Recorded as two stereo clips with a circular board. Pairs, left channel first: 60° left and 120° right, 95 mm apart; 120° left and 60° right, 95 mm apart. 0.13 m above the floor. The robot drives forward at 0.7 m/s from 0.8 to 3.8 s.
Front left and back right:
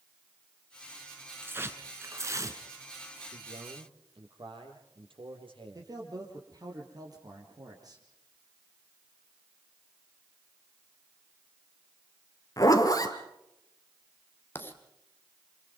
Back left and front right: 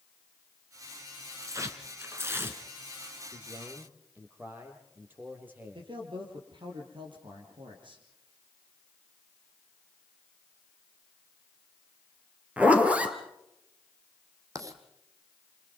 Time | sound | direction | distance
1.4 | tearing paper | 70° right | 2 m
3.3 | a man speaking | 125° right | 4.5 m
5.8 | a man speaking | 80° right | 4.5 m
12.6 | a zipper | 15° left | 2.5 m
14.6 | writing | 5° right | 2 m